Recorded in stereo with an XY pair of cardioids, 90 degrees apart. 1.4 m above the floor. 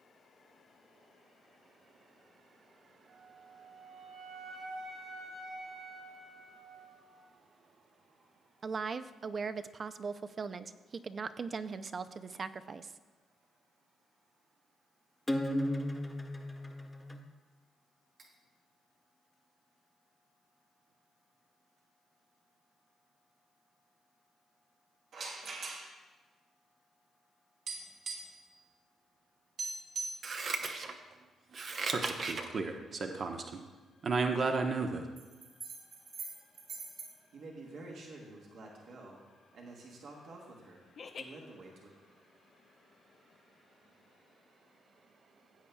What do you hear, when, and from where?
3.1 s a flute: 60° right, 4.5 m
8.6 s a woman speaking: 45° right, 0.5 m
15.3 s a guitar: 10° left, 1.1 m
18.2 s cutlery clinking: 45° right, 2.5 m
25.1 s a rattle: 70° right, 2.5 m
27.7 s tapping: 65° right, 3.5 m
30.2 s scissors: 55° right, 0.9 m
31.9 s a man speaking: 50° right, 0.9 m
35.2 s a bell: 60° right, 4 m
37.3 s a man speaking: 65° right, 1.7 m
41.0 s laughter: 55° left, 0.6 m